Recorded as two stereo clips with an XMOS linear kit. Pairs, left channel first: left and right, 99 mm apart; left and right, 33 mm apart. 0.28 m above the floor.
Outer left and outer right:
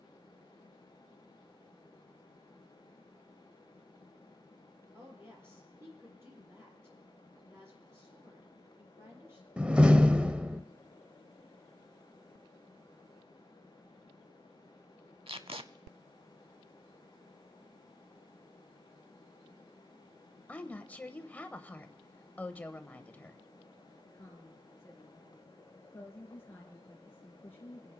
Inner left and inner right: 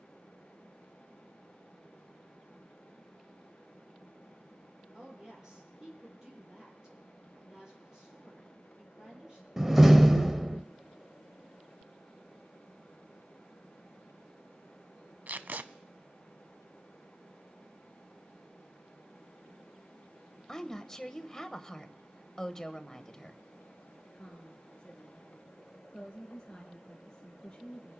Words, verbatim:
Oh yes, he could do that. And as for the sword, he brandished the I'm not sure you have a heart, Ojo reminded her. Calm, said Mowgli, closing his eyes and focusing pushing away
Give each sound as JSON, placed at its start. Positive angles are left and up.
{"t": 4.9, "sound": "a woman speaking", "side_deg": -25, "distance_m": 7.0}
{"t": 9.6, "sound": "a door slam", "side_deg": -10, "distance_m": 0.6}
{"t": 15.3, "sound": "tape being pulled", "side_deg": -70, "distance_m": 0.5}
{"t": 20.5, "sound": "a woman speaking", "side_deg": 15, "distance_m": 0.9}
{"t": 24.1, "sound": "a woman speaking", "side_deg": 20, "distance_m": 4.0}